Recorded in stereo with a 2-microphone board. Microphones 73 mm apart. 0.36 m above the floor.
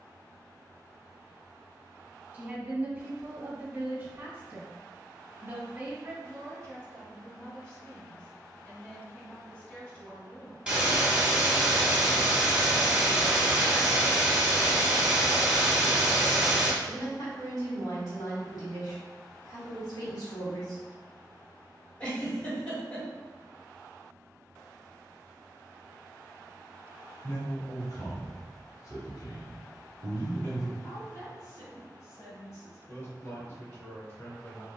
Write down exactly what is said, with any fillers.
She had been the pupil of the village pastor, the favorite Lord dressed up in his mother's skins, and then came up the stairs to our room. We had macaroons in white to line the dish, coupled with sweetened strawberries. "Now, old Conway," said the King, "will you ever—" "How fancy," said Missus First lights which were a trembling up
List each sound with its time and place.
2.3 s a woman speaking: 25° right (ahead or behind), 1.0 m
6.2 s a woman speaking: 25° left (ahead or behind), 1.2 m
10.7 s a hiss: 15° right (ahead or behind), 1.2 m
16.8 s a woman speaking: 60° left (ahead or behind), 1.9 m
22.0 s a giggle: 20° left (ahead or behind), 1.3 m
27.2 s a man speaking: 55° left (ahead or behind), 1.8 m
30.8 s a woman speaking: 40° left (ahead or behind), 1.6 m
32.9 s a man speaking: 30° left (ahead or behind), 1.1 m